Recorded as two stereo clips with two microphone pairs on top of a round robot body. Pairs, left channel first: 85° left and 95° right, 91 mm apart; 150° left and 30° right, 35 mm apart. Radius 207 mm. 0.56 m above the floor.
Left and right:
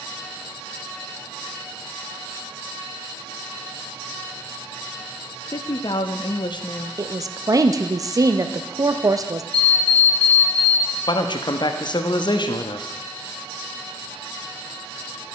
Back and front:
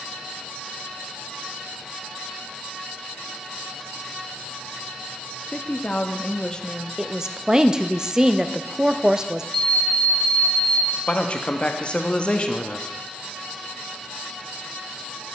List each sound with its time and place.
5.5 s a woman speaking: 90° left, 0.9 m
7.0 s a woman speaking: 70° right, 0.8 m
9.5 s an alarm clock: 85° left, 1.9 m
11.1 s a man speaking: 95° left, 0.9 m